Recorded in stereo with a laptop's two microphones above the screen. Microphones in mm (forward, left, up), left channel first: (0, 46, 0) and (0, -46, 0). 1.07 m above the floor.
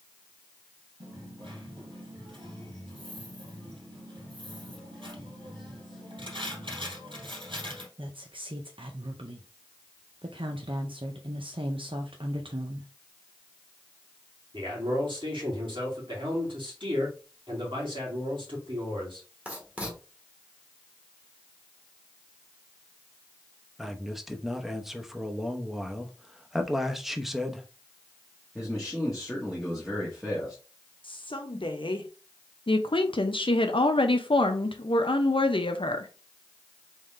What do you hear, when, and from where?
1.0 s a dropped coin: 70° right (ahead or behind), 3 m
8.0 s a woman speaking: 75° right (ahead or behind), 0.5 m
14.5 s a man speaking: 70° right (ahead or behind), 2.5 m
19.4 s writing: 15° right (ahead or behind), 1.3 m
23.8 s a man speaking: 5° right (ahead or behind), 0.9 m
28.6 s a man speaking: centre (ahead or behind), 1.1 m
31.0 s a woman speaking: 70° left (ahead or behind), 0.8 m
32.7 s a woman speaking: 75° left (ahead or behind), 0.7 m